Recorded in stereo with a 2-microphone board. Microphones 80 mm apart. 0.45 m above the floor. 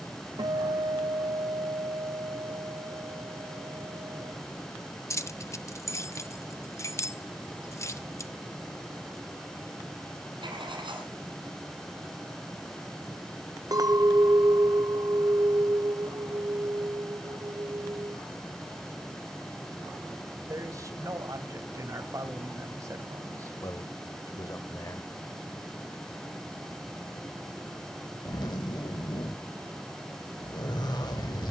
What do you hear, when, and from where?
0.4 s a guitar: 65° right (ahead or behind), 0.8 m
5.1 s keys jangling: 35° left (ahead or behind), 1.0 m
10.4 s writing: 90° right, 7 m
13.7 s a clink: 50° right (ahead or behind), 0.9 m
20.5 s a man speaking: 40° right (ahead or behind), 2.5 m
23.6 s a man speaking: 45° left (ahead or behind), 1.6 m
28.2 s a zipper: 60° left (ahead or behind), 2.5 m